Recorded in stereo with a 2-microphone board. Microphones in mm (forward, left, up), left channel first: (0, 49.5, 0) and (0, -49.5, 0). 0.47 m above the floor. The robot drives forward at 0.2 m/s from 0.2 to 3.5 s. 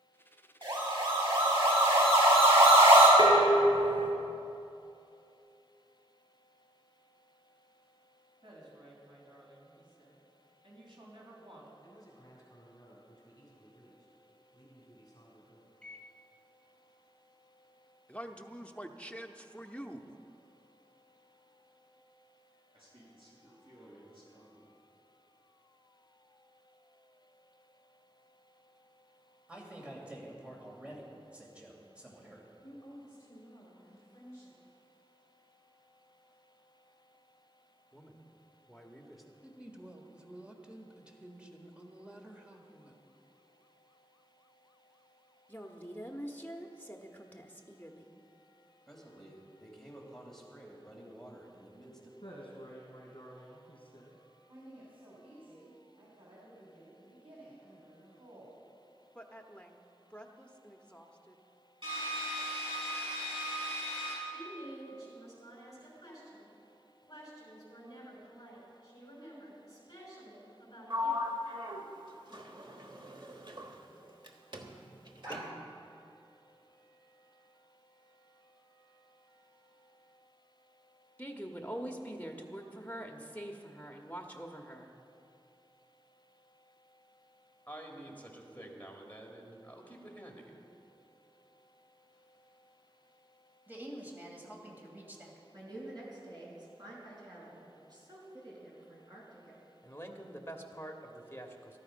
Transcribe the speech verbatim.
And I'm to lose my chance for you. I speak the secret feeling of this company. I think I've taken a part already, said Joe, somewhat hurt. You owe us to love and friendship. Woman, why revisit? Sydney dwelt with reluctant attention on the latter half of it. Your leader, monsieur? Said the Comtesse eagerly. Presently, they came upon a spring of running water in the midst of... That is right, my darling, he said. Finding it so easy, I thought I would begin at the beginning and learn the whole. But at length, breathless and exhausted... She knew that she must not ask a question. Questions were never polite, she remembered, especially about him. Daegu would always be there to work for her and save for her and watch over her. I need such a thing now and then, and I'll keep it handy. The Englishman is hoping to reach them. I knew the next day his fine vitality, which so fitted him for an Arctic. And Lincoln, the best part of the theatricals.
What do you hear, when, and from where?
0.6 s a siren: 55° right (ahead or behind), 5.5 m; by 3.1 s 75° right (ahead or behind), 5.5 m
3.2 s dishes clattering: 60° right (ahead or behind), 5 m
8.4 s a woman speaking: 55° right (ahead or behind), 4 m
11.8 s a man speaking: 45° left (ahead or behind), 3 m
15.8 s a microwave: 10° left (ahead or behind), 1.2 m
18.1 s a man speaking: 10° left (ahead or behind), 0.7 m
22.7 s a man speaking: 60° right (ahead or behind), 6.5 m
29.5 s a man speaking: 10° right (ahead or behind), 3 m
32.6 s a woman speaking: 35° left (ahead or behind), 2 m
37.9 s a man speaking: centre (ahead or behind), 1.7 m
39.4 s a woman speaking: 10° right (ahead or behind), 1.6 m
45.5 s a woman speaking: 20° left (ahead or behind), 1.0 m
48.9 s a man speaking: 5° left (ahead or behind), 3 m
52.2 s a woman speaking: 65° left (ahead or behind), 5 m
54.5 s a woman speaking: 70° right (ahead or behind), 3 m
59.1 s a woman speaking: 10° left (ahead or behind), 1.0 m
61.8 s a drill: 70° right (ahead or behind), 5.5 m
64.2 s a woman speaking: 35° left (ahead or behind), 6 m
70.9 s a sliding door: 55° right (ahead or behind), 1.2 m
75.2 s a dog barking: 20° right (ahead or behind), 6 m
81.2 s a woman speaking: 15° left (ahead or behind), 1.1 m
87.7 s a man speaking: 20° left (ahead or behind), 2 m
93.7 s a woman speaking: 20° right (ahead or behind), 2.5 m
95.5 s a woman speaking: 45° right (ahead or behind), 4.5 m
99.8 s a man speaking: 25° left (ahead or behind), 1.4 m